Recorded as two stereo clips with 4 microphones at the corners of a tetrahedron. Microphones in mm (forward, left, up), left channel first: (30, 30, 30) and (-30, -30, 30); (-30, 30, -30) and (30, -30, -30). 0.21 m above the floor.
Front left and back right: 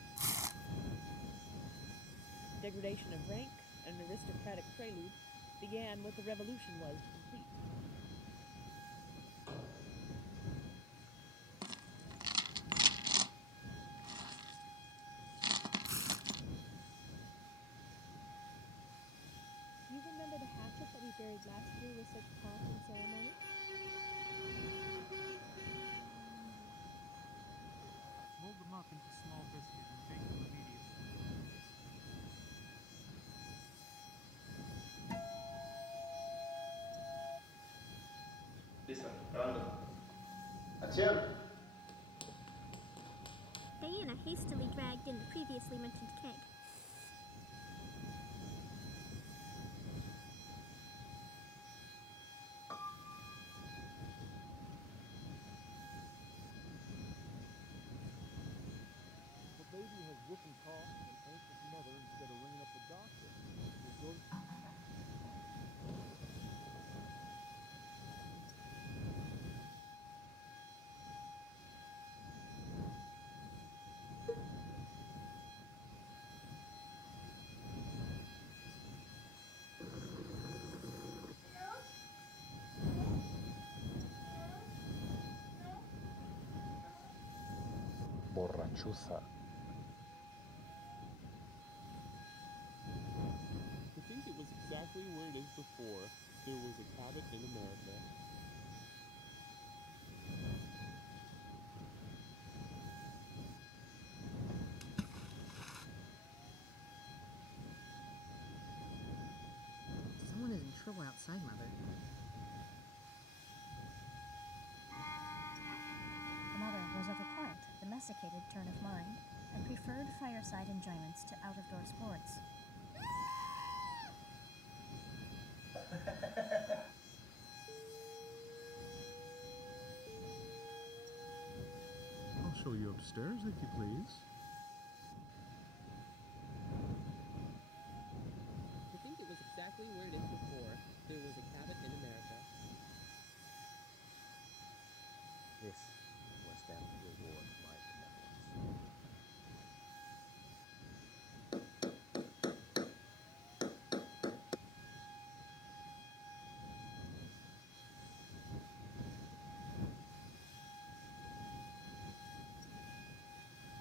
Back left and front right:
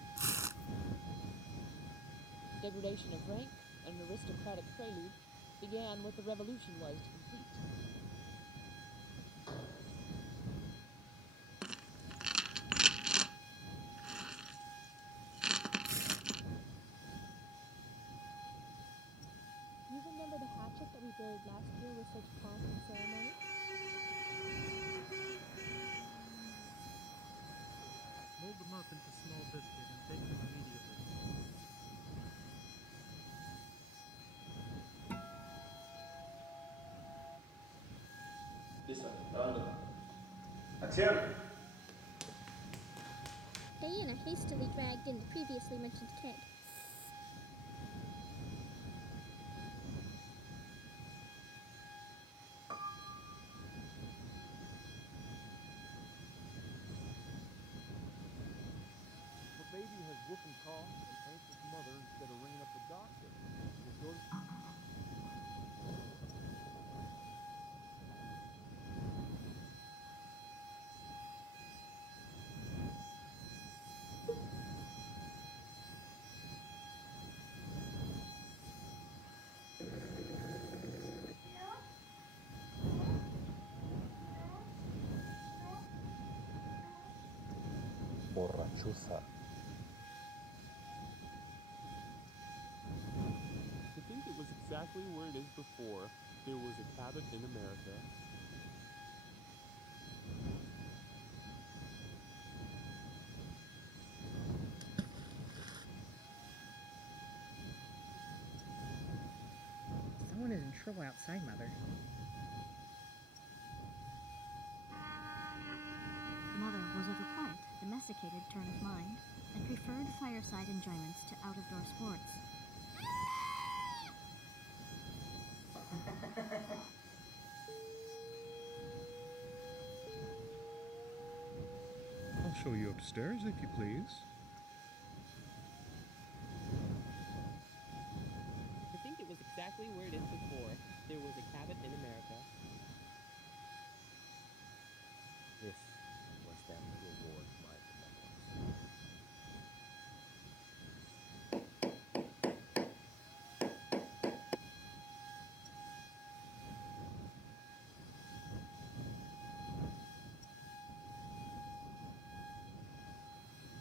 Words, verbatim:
Degradation of rank, an aristocratic prelude, began what the revolution was to complete. You remember the hatchet that we buried last year with such pomp and ceremony? Mold them up into small biscuits and bake them immediately. Listo, grabando. Acción! Diana hastily dragged in the previously mentioned keg. The baby has whooping cough and thanks his mother instead of ringing up the doctor. We'll go to borrachuza. To think it was exactly where it is before there was a Cabot in America. Someone is in trouble outside, Mother. Mother was of a quiet, domesticated turn of mind, and preferred fireside enjoyments to out-of-door sports. I'll show you upstairs, if you please. To think it was exactly where it is before there was a Cabot in America. This was then to reward my benevolence.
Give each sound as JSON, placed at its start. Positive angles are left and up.
{"t": 0.2, "sound": "tearing paper", "azimuth_deg": -90}
{"t": 2.6, "sound": "a woman speaking", "azimuth_deg": 110}
{"t": 9.5, "sound": "a door slam", "azimuth_deg": 165}
{"t": 11.6, "sound": "a rattle", "azimuth_deg": -125}
{"t": 15.8, "sound": "tearing paper", "azimuth_deg": -90}
{"t": 19.9, "sound": "a woman speaking", "azimuth_deg": -10}
{"t": 22.9, "sound": "a car horn", "azimuth_deg": -170}
{"t": 28.4, "sound": "a man speaking", "azimuth_deg": 180}
{"t": 35.1, "sound": "a guitar", "azimuth_deg": 75}
{"t": 38.9, "sound": "running footsteps", "azimuth_deg": -55}
{"t": 43.8, "sound": "a woman speaking", "azimuth_deg": -70}
{"t": 46.6, "sound": "a hiss", "azimuth_deg": -55}
{"t": 52.7, "sound": "a piano", "azimuth_deg": -10}
{"t": 59.5, "sound": "a man speaking", "azimuth_deg": -155}
{"t": 64.3, "sound": "a running tap", "azimuth_deg": 100}
{"t": 65.8, "sound": "a crack", "azimuth_deg": 120}
{"t": 74.3, "sound": "a cowbell", "azimuth_deg": 110}
{"t": 79.8, "sound": "boiling", "azimuth_deg": -175}
{"t": 81.4, "sound": "a child speaking", "azimuth_deg": -45}
{"t": 88.3, "sound": "a man speaking", "azimuth_deg": -50}
{"t": 94.0, "sound": "a man speaking", "azimuth_deg": -105}
{"t": 104.8, "sound": "a splash", "azimuth_deg": -45}
{"t": 110.2, "sound": "a man speaking", "azimuth_deg": 30}
{"t": 112.0, "sound": "an explosion", "azimuth_deg": 80}
{"t": 114.9, "sound": "a violin", "azimuth_deg": 0}
{"t": 116.5, "sound": "a woman speaking", "azimuth_deg": -165}
{"t": 122.9, "sound": "a scream", "azimuth_deg": -140}
{"t": 125.8, "sound": "laughter", "azimuth_deg": 145}
{"t": 127.7, "sound": "an alarm", "azimuth_deg": -120}
{"t": 132.4, "sound": "a man speaking", "azimuth_deg": -130}
{"t": 138.9, "sound": "a man speaking", "azimuth_deg": -155}
{"t": 145.6, "sound": "a man speaking", "azimuth_deg": 100}
{"t": 151.5, "sound": "a thud", "azimuth_deg": 65}